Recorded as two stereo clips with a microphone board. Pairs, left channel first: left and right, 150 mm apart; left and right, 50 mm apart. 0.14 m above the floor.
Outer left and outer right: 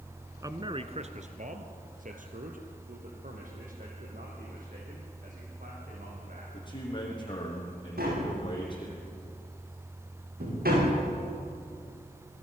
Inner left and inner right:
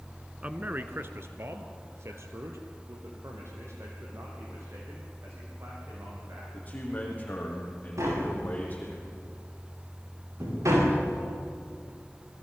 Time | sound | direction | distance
0.4 | a man speaking | 25° right (ahead or behind) | 1.2 m
6.5 | a man speaking | 35° left (ahead or behind) | 6 m
8.0 | tapping | 90° right | 7.5 m